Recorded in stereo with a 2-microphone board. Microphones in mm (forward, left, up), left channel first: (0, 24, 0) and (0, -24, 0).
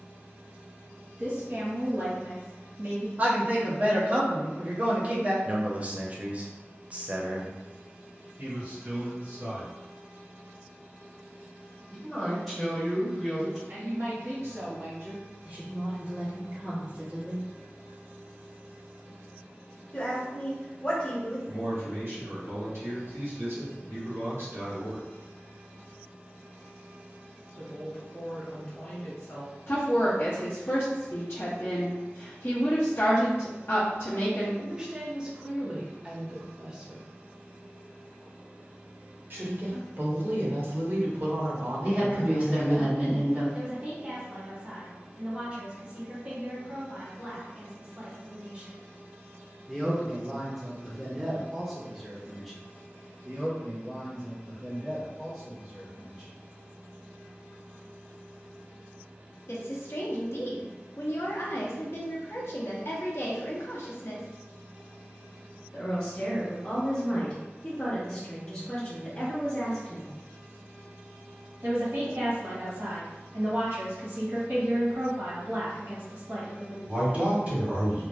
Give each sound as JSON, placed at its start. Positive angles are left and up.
{"t": 1.2, "sound": "a woman speaking", "side_deg": -65, "distance_m": 1.8}
{"t": 3.2, "sound": "a man speaking", "side_deg": -35, "distance_m": 0.7}
{"t": 5.5, "sound": "a man speaking", "side_deg": -30, "distance_m": 0.6}
{"t": 8.4, "sound": "a man speaking", "side_deg": -50, "distance_m": 2.0}
{"t": 11.9, "sound": "a man speaking", "side_deg": 0, "distance_m": 1.3}
{"t": 13.7, "sound": "a woman speaking", "side_deg": -70, "distance_m": 1.8}
{"t": 15.4, "sound": "a woman speaking", "side_deg": -35, "distance_m": 1.6}
{"t": 19.9, "sound": "a woman speaking", "side_deg": 20, "distance_m": 0.8}
{"t": 21.5, "sound": "a man speaking", "side_deg": -75, "distance_m": 1.5}
{"t": 27.6, "sound": "a woman speaking", "side_deg": 40, "distance_m": 1.2}
{"t": 29.7, "sound": "a woman speaking", "side_deg": 45, "distance_m": 0.7}
{"t": 34.6, "sound": "a woman speaking", "side_deg": -20, "distance_m": 1.0}
{"t": 39.3, "sound": "a woman speaking", "side_deg": -55, "distance_m": 0.8}
{"t": 41.8, "sound": "a woman speaking", "side_deg": -55, "distance_m": 1.8}
{"t": 43.5, "sound": "a woman speaking", "side_deg": -30, "distance_m": 1.4}
{"t": 49.7, "sound": "a man speaking", "side_deg": 0, "distance_m": 0.5}
{"t": 53.2, "sound": "a man speaking", "side_deg": -35, "distance_m": 1.1}
{"t": 59.5, "sound": "a woman speaking", "side_deg": 60, "distance_m": 0.7}
{"t": 65.7, "sound": "a woman speaking", "side_deg": 20, "distance_m": 1.1}
{"t": 71.6, "sound": "a woman speaking", "side_deg": -65, "distance_m": 1.8}
{"t": 76.9, "sound": "a man speaking", "side_deg": -35, "distance_m": 1.9}